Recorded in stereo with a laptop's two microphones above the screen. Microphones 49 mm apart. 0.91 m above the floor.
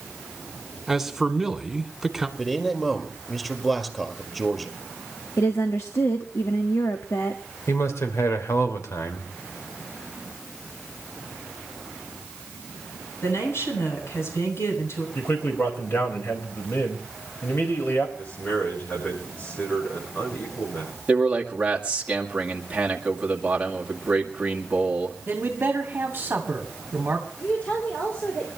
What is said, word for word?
As for Millie, the count... But in that moment, Mister Glasscock of Georgia. It is understood, even in Europe, that... He must have had a hell of a time. The name Chinook has been given to... He quickly brought them down and handed them in, and immediately after... This marriage had been considered an unequal match. They were like rats scampering in panic over the bottom of a great green bowl. Then we'd better have supper, remarked. Will you tell me also that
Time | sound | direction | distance
0.9 | a man speaking | 5° right (ahead or behind) | 3 m
2.4 | a man speaking | centre (ahead or behind) | 4.5 m
5.4 | a woman speaking | 75° left (ahead or behind) | 1.4 m
7.7 | a man speaking | 75° left (ahead or behind) | 3 m
13.2 | a woman speaking | 65° left (ahead or behind) | 9 m
15.2 | a man speaking | 55° left (ahead or behind) | 5 m
18.2 | a man speaking | 40° left (ahead or behind) | 10 m
21.1 | a man speaking | 20° right (ahead or behind) | 2 m
25.3 | a man speaking | 40° right (ahead or behind) | 2.5 m
27.4 | a woman speaking | 35° left (ahead or behind) | 3.5 m